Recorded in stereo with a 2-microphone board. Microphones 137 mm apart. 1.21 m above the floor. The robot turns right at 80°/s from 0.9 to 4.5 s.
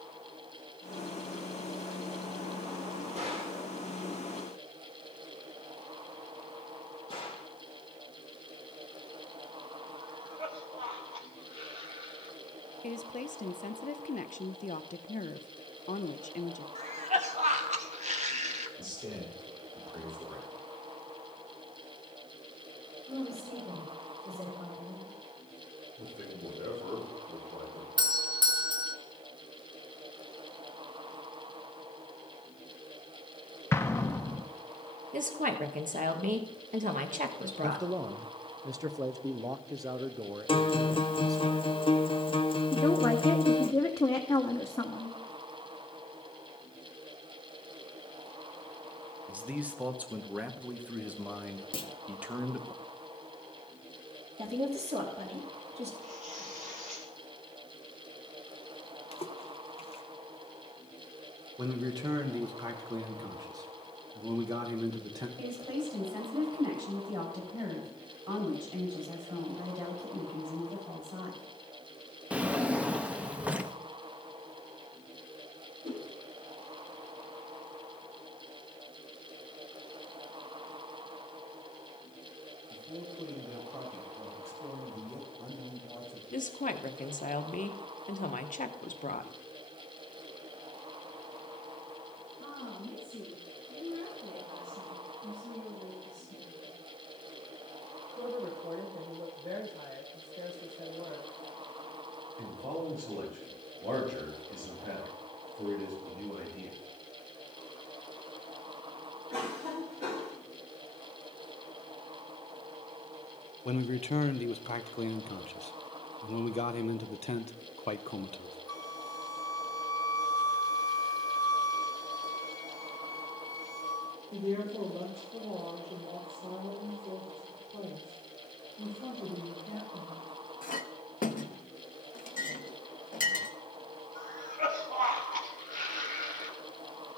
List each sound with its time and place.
3.1 s a gunshot: 55° right (ahead or behind), 1.5 m; by 7.5 s 40° left (ahead or behind), 1.5 m
9.9 s a cough: 40° right (ahead or behind), 1.8 m
12.8 s a woman speaking: 65° left (ahead or behind), 0.5 m
16.8 s a cough: 60° right (ahead or behind), 1.3 m
18.8 s a man speaking: 35° right (ahead or behind), 4 m
23.1 s a woman speaking: 50° right (ahead or behind), 4.5 m
26.0 s a man speaking: 70° right (ahead or behind), 5 m
28.0 s a doorbell: 35° right (ahead or behind), 0.9 m
33.7 s an explosion: 20° left (ahead or behind), 0.6 m
35.1 s a woman speaking: 70° right (ahead or behind), 1.3 m
37.6 s a man speaking: 25° right (ahead or behind), 0.6 m
40.5 s a guitar: 40° left (ahead or behind), 0.5 m
42.7 s a woman speaking: 25° left (ahead or behind), 0.8 m
49.3 s a man speaking: 10° right (ahead or behind), 1.1 m
51.7 s a clunk: 35° left (ahead or behind), 0.9 m
54.4 s a woman speaking: 50° right (ahead or behind), 2.5 m
56.0 s tearing paper: 70° right (ahead or behind), 5 m
59.1 s a splash: 45° left (ahead or behind), 1.0 m
61.6 s a man speaking: 25° right (ahead or behind), 1.0 m
65.4 s a woman speaking: 30° right (ahead or behind), 6 m
72.3 s a drawer: 10° right (ahead or behind), 0.6 m
75.8 s a whoosh: 85° right, 7 m
82.7 s a man speaking: 20° right (ahead or behind), 4 m
86.3 s a woman speaking: 70° left (ahead or behind), 0.9 m
92.4 s a woman speaking: 70° right (ahead or behind), 7 m
98.1 s a woman speaking: 60° right (ahead or behind), 4.5 m
102.4 s a man speaking: 65° right (ahead or behind), 7 m
109.3 s a cough: 55° right (ahead or behind), 3.5 m
113.7 s a man speaking: 55° left (ahead or behind), 0.5 m
118.7 s a flute: 25° left (ahead or behind), 0.6 m
124.3 s a woman speaking: 45° right (ahead or behind), 4 m
130.6 s a clink: 75° left (ahead or behind), 0.7 m
134.2 s a cough: 75° right (ahead or behind), 2 m